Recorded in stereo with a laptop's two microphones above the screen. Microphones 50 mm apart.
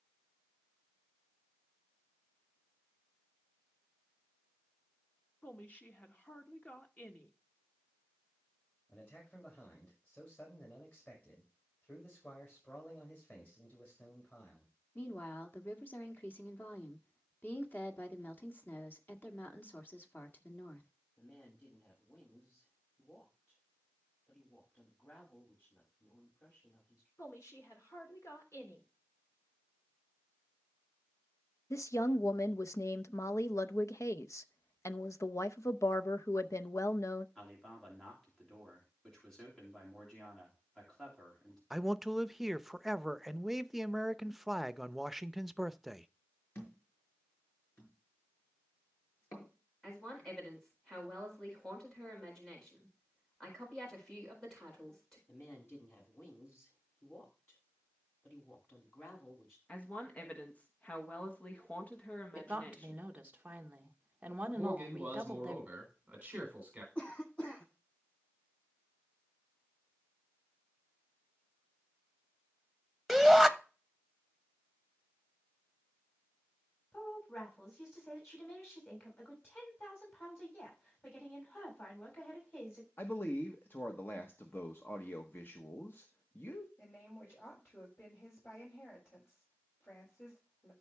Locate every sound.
5.4 s a woman speaking: 35° left (ahead or behind), 1.5 m
8.9 s a man speaking: 40° left (ahead or behind), 5 m
14.9 s a woman speaking: 40° left (ahead or behind), 1.8 m
21.2 s a woman speaking: 55° left (ahead or behind), 6 m
27.2 s a woman speaking: 75° left (ahead or behind), 3.5 m
31.7 s a woman speaking: 75° left (ahead or behind), 0.6 m
37.4 s a man speaking: 15° left (ahead or behind), 3 m
41.7 s a man speaking: 5° right (ahead or behind), 0.7 m
46.5 s a thud: 50° left (ahead or behind), 5 m
49.8 s a woman speaking: 15° left (ahead or behind), 4.5 m
55.3 s a woman speaking: 55° left (ahead or behind), 6.5 m
59.7 s a woman speaking: 30° left (ahead or behind), 1.3 m
62.4 s a woman speaking: 30° right (ahead or behind), 1.0 m
64.5 s a man speaking: 25° right (ahead or behind), 4 m
67.0 s a cough: 25° left (ahead or behind), 7.5 m
73.1 s a shout: centre (ahead or behind), 1.2 m
76.9 s a woman speaking: 45° left (ahead or behind), 6 m
83.0 s a man speaking: 45° left (ahead or behind), 1.1 m
86.8 s a woman speaking: 50° left (ahead or behind), 6.5 m